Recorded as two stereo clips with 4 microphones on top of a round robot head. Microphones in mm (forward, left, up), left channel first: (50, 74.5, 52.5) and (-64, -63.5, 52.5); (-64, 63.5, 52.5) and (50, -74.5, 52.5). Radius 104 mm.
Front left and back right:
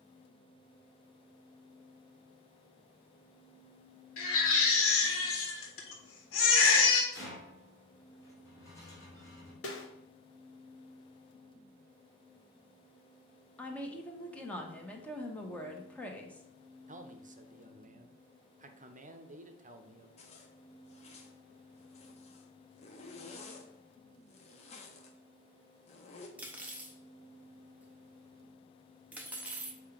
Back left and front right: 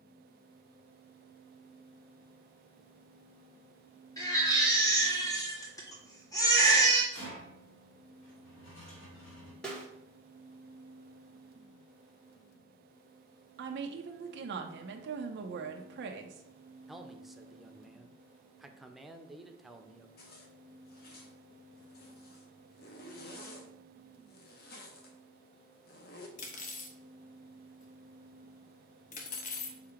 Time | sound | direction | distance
4.2 | a baby crying | 55° left | 1.5 m
7.1 | a rattle | 125° left | 2.5 m
9.6 | a snare drum | 40° left | 1.5 m
13.6 | a woman speaking | 30° right | 0.9 m
16.9 | a man speaking | 140° right | 0.8 m
20.2 | a zipper | 100° left | 0.7 m
26.4 | cutlery clinking | 150° left | 0.6 m